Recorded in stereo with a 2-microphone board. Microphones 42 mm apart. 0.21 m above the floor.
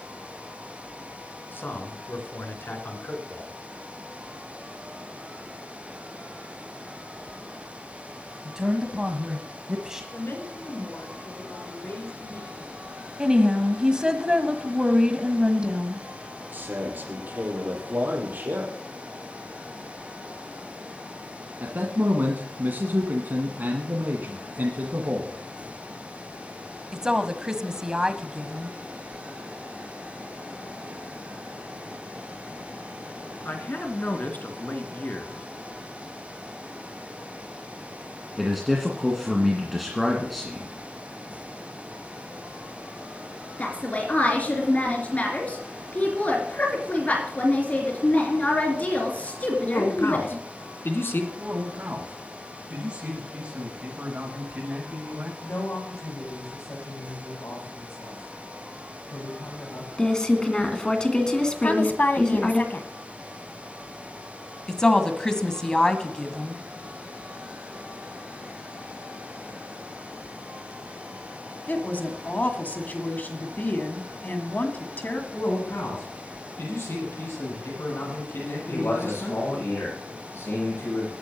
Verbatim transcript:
Some were for an attack on Kirkwall. He turned upon her, lips. Anyhow, he said that I looked worried and run down. Saxton came with a flying ship. At that moment, Missus Hoopington and the Major entered the hall. It's all the Christmassy I could give him. I have noticed of late years. It is difficult for me to describe the scene. That's the way I should have managed matters. People are perfectly right when they say that men are a deal stupider than women. Did you see poor old Cal? Did you see the piece in the paper about him kidnapping you? No opportunity except to move off himself. Those who cannot afford to go to a spring use an art. It's all the Christmassy I could give him. It was an awful situation to be in, and one to tear little house. Did you see the piece in the paper about him kidnapping? He was a small eater, seemed to have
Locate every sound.
1.5 s a man speaking: 50° left (ahead or behind), 3 m
8.4 s a man speaking: 15° right (ahead or behind), 1.3 m
10.1 s a woman speaking: 60° left (ahead or behind), 3.5 m
13.2 s a woman speaking: 20° right (ahead or behind), 1.3 m
16.5 s a man speaking: 45° right (ahead or behind), 5.5 m
21.6 s a man speaking: 45° right (ahead or behind), 1.9 m
26.9 s a woman speaking: 15° right (ahead or behind), 1.0 m
33.5 s a man speaking: 40° left (ahead or behind), 2.5 m
38.4 s a man speaking: 5° right (ahead or behind), 2 m
43.6 s a woman speaking: 35° left (ahead or behind), 3 m
49.6 s a man speaking: 55° left (ahead or behind), 2.5 m
51.4 s a man speaking: 30° right (ahead or behind), 9 m
55.4 s a woman speaking: 75° left (ahead or behind), 9 m
60.0 s a woman speaking: 15° left (ahead or behind), 2 m
61.6 s a woman speaking: 40° left (ahead or behind), 1.5 m
64.7 s a woman speaking: 15° left (ahead or behind), 1.6 m
71.7 s a woman speaking: 40° left (ahead or behind), 1.9 m
75.3 s a man speaking: 70° left (ahead or behind), 8 m
78.7 s a man speaking: 80° left, 8 m